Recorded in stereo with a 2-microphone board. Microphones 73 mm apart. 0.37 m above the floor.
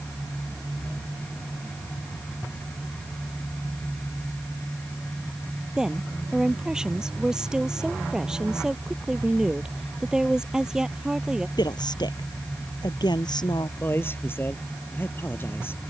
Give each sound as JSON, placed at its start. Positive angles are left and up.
{"t": 5.8, "sound": "a woman speaking", "side_deg": -10}
{"t": 11.6, "sound": "a woman speaking", "side_deg": 75}
{"t": 13.8, "sound": "a man speaking", "side_deg": 30}